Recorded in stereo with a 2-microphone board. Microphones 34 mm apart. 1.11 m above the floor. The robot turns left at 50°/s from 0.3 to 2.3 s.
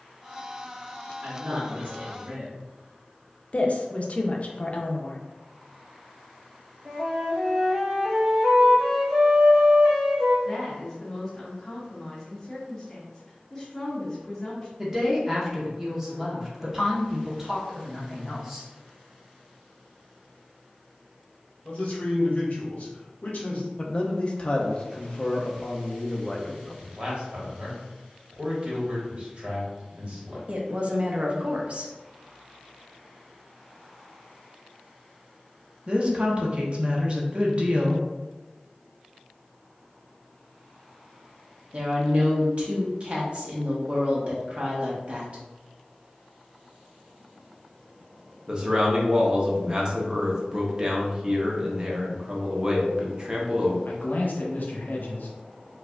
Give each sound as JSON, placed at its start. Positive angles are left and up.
{"t": 1.2, "sound": "a man speaking", "azimuth_deg": -65, "distance_m": 1.7}
{"t": 3.5, "sound": "a woman speaking", "side_deg": 45, "distance_m": 0.5}
{"t": 6.8, "sound": "a flute", "side_deg": -15, "distance_m": 1.1}
{"t": 10.4, "sound": "a woman speaking", "side_deg": 20, "distance_m": 1.5}
{"t": 14.8, "sound": "a woman speaking", "side_deg": -15, "distance_m": 0.9}
{"t": 21.6, "sound": "a man speaking", "side_deg": 55, "distance_m": 1.7}
{"t": 23.8, "sound": "a man speaking", "side_deg": 35, "distance_m": 0.7}
{"t": 26.8, "sound": "a man speaking", "side_deg": -40, "distance_m": 1.3}
{"t": 30.5, "sound": "a woman speaking", "side_deg": -40, "distance_m": 0.7}
{"t": 35.9, "sound": "a woman speaking", "side_deg": -35, "distance_m": 0.7}
{"t": 41.7, "sound": "a woman speaking", "side_deg": -45, "distance_m": 1.0}
{"t": 48.5, "sound": "a man speaking", "side_deg": -30, "distance_m": 0.8}
{"t": 53.9, "sound": "a man speaking", "side_deg": 75, "distance_m": 0.9}